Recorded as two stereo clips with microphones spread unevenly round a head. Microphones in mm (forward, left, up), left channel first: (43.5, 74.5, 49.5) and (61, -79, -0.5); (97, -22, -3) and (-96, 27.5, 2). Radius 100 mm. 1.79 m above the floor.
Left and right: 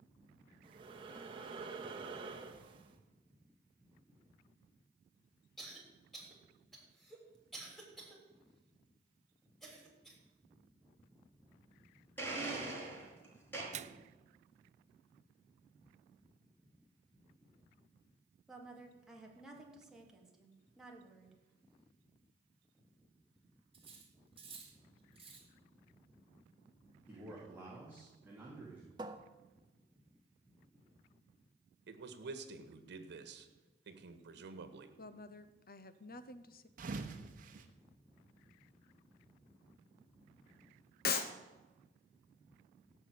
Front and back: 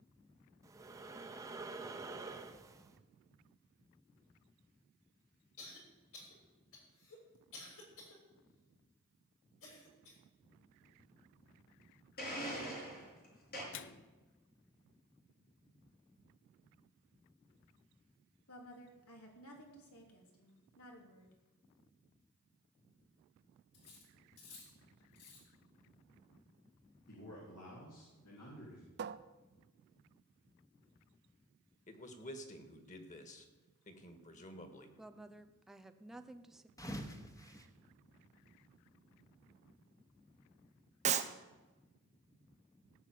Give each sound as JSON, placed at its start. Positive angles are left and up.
{"t": 0.6, "sound": "breathing", "azimuth_deg": -155, "distance_m": 1.0}
{"t": 5.6, "sound": "a cough", "azimuth_deg": 10, "distance_m": 6.5}
{"t": 12.2, "sound": "a blender", "azimuth_deg": 25, "distance_m": 5.0}
{"t": 13.7, "sound": "a microwave", "azimuth_deg": -30, "distance_m": 0.6}
{"t": 18.5, "sound": "a woman speaking", "azimuth_deg": 5, "distance_m": 3.5}
{"t": 23.7, "sound": "cutlery clinking", "azimuth_deg": -25, "distance_m": 4.0}
{"t": 27.1, "sound": "a man speaking", "azimuth_deg": -5, "distance_m": 3.5}
{"t": 29.0, "sound": "a cupboard door", "azimuth_deg": -160, "distance_m": 0.6}
{"t": 31.9, "sound": "a man speaking", "azimuth_deg": -70, "distance_m": 1.7}
{"t": 35.0, "sound": "a woman speaking", "azimuth_deg": 75, "distance_m": 0.8}
{"t": 36.8, "sound": "a thud", "azimuth_deg": -75, "distance_m": 1.2}
{"t": 41.0, "sound": "a clap", "azimuth_deg": 110, "distance_m": 0.9}